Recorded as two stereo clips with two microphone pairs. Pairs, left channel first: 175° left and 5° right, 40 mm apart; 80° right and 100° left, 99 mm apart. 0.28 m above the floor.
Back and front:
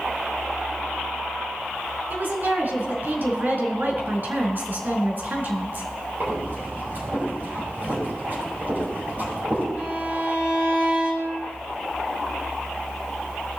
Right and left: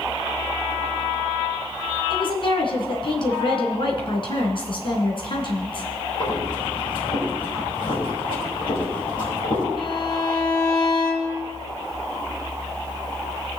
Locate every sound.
2.1 s a woman speaking: 45° right, 2.5 m
6.2 s breathing: 45° right, 6.5 m
9.8 s a violin: 40° right, 3.5 m